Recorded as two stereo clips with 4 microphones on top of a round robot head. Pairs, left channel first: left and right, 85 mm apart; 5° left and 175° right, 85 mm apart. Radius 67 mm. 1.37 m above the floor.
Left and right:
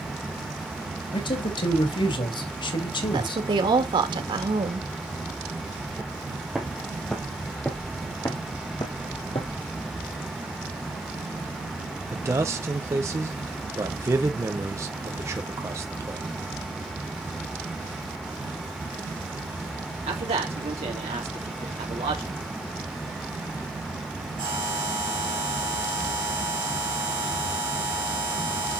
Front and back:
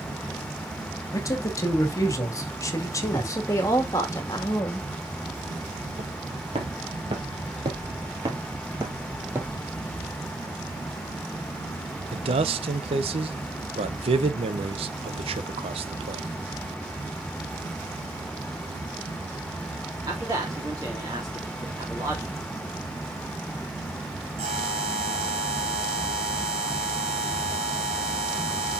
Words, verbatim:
I took the two refusals. Should have changed. That's what they all thought at home. The dust in places brought vivid memories of the trip across the plain. After that, he went in and asked if he could have a lodging.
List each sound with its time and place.
1.1 s a man speaking: 60° left, 2.5 m
3.1 s a woman speaking: 60° right, 2 m
5.8 s footsteps: 165° right, 2.5 m; by 9.6 s 125° left, 2 m
12.1 s a man speaking: 155° right, 0.9 m
20.1 s a man speaking: 110° right, 3 m
24.4 s a buzzer: 145° right, 5.5 m